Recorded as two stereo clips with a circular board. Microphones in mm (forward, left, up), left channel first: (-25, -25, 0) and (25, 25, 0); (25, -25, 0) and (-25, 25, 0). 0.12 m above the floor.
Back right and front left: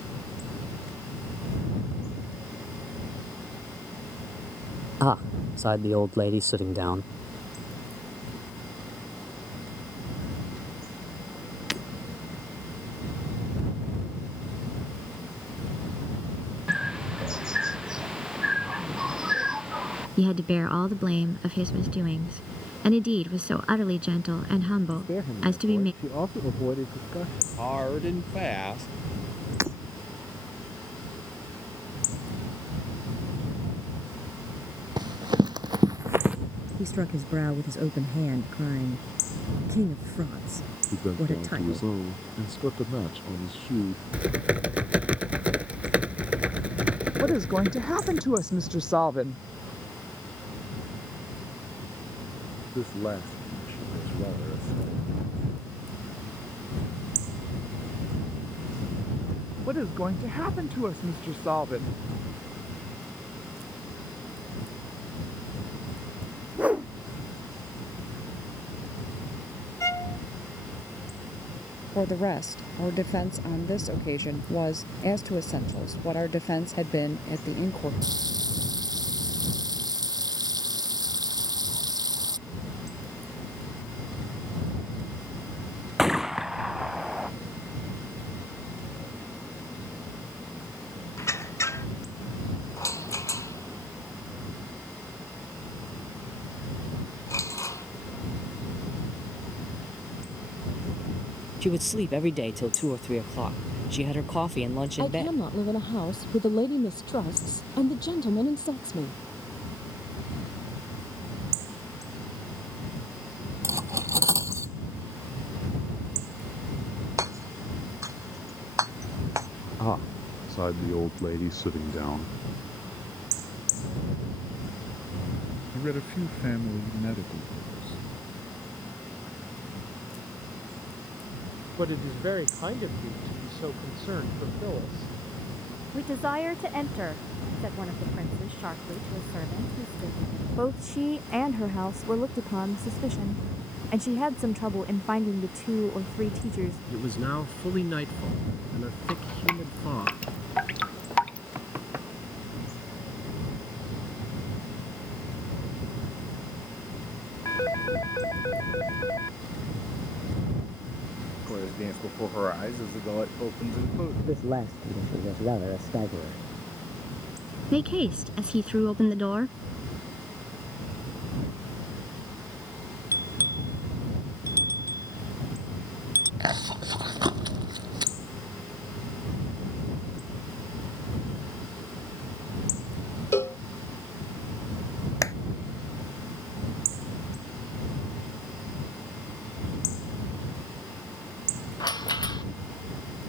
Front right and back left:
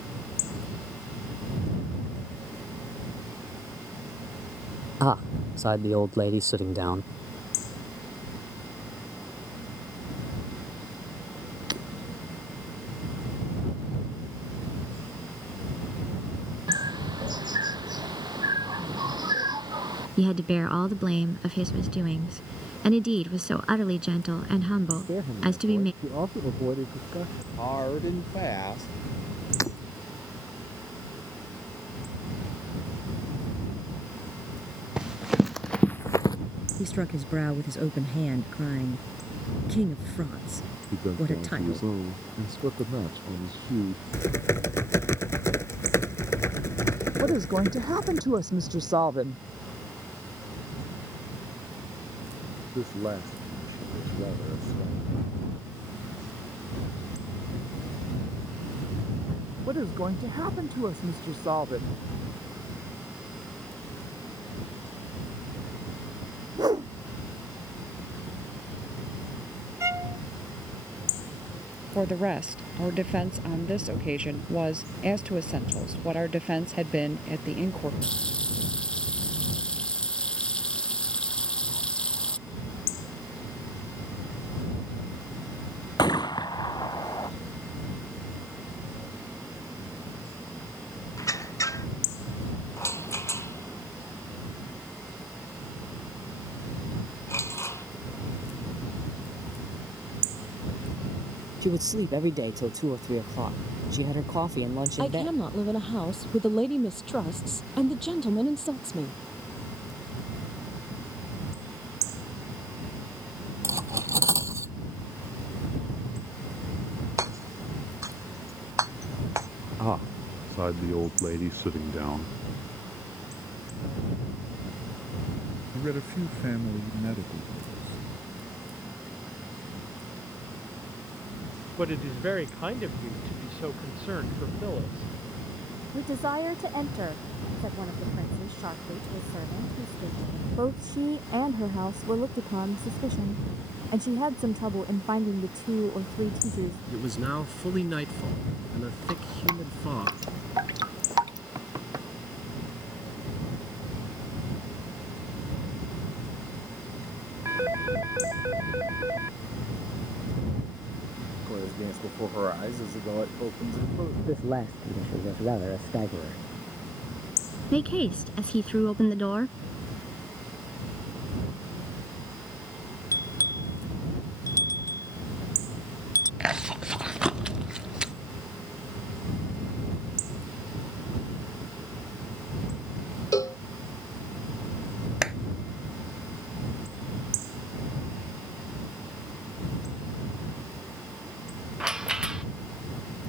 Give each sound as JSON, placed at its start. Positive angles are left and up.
{"t": 5.0, "sound": "a man speaking", "azimuth_deg": 95}
{"t": 11.7, "sound": "breaking glass", "azimuth_deg": 135}
{"t": 16.7, "sound": "a bird", "azimuth_deg": 125}
{"t": 20.2, "sound": "a woman speaking", "azimuth_deg": 80}
{"t": 24.9, "sound": "a man speaking", "azimuth_deg": 170}
{"t": 27.6, "sound": "a woman speaking", "azimuth_deg": -50}
{"t": 29.6, "sound": "breaking glass", "azimuth_deg": -5}
{"t": 35.0, "sound": "running footsteps", "azimuth_deg": 55}
{"t": 36.8, "sound": "a woman speaking", "azimuth_deg": 50}
{"t": 40.9, "sound": "a man speaking", "azimuth_deg": 140}
{"t": 44.1, "sound": "typing on a keyboard", "azimuth_deg": -15}
{"t": 47.2, "sound": "a woman speaking", "azimuth_deg": 125}
{"t": 52.7, "sound": "a man speaking", "azimuth_deg": 170}
{"t": 59.7, "sound": "a woman speaking", "azimuth_deg": 120}
{"t": 66.5, "sound": "a whoosh", "azimuth_deg": 115}
{"t": 69.8, "sound": "a violin", "azimuth_deg": 180}
{"t": 72.0, "sound": "a woman speaking", "azimuth_deg": -155}
{"t": 78.0, "sound": "a running tap", "azimuth_deg": 30}
{"t": 86.0, "sound": "a gunshot", "azimuth_deg": -40}
{"t": 91.2, "sound": "a squeak", "azimuth_deg": -85}
{"t": 92.8, "sound": "a rattle", "azimuth_deg": -90}
{"t": 101.6, "sound": "a man speaking", "azimuth_deg": 135}
{"t": 105.0, "sound": "a woman speaking", "azimuth_deg": -130}
{"t": 113.6, "sound": "cutlery clinking", "azimuth_deg": 90}
{"t": 117.2, "sound": "hammering", "azimuth_deg": 90}
{"t": 119.8, "sound": "a man speaking", "azimuth_deg": -170}
{"t": 125.7, "sound": "a man speaking", "azimuth_deg": 170}
{"t": 131.8, "sound": "a woman speaking", "azimuth_deg": 65}
{"t": 135.9, "sound": "a woman speaking", "azimuth_deg": 115}
{"t": 140.6, "sound": "a woman speaking", "azimuth_deg": 130}
{"t": 146.9, "sound": "a man speaking", "azimuth_deg": -150}
{"t": 149.1, "sound": "dripping", "azimuth_deg": 155}
{"t": 151.6, "sound": "knocking", "azimuth_deg": 100}
{"t": 157.4, "sound": "a phone ringing", "azimuth_deg": -175}
{"t": 161.5, "sound": "a man speaking", "azimuth_deg": 155}
{"t": 164.3, "sound": "a man speaking", "azimuth_deg": 75}
{"t": 167.7, "sound": "a woman speaking", "azimuth_deg": -5}
{"t": 173.1, "sound": "a bell", "azimuth_deg": -5}
{"t": 176.4, "sound": "chewing", "azimuth_deg": 55}
{"t": 183.3, "sound": "a cowbell", "azimuth_deg": -80}
{"t": 185.2, "sound": "a clap", "azimuth_deg": -145}
{"t": 191.8, "sound": "a rattle", "azimuth_deg": -145}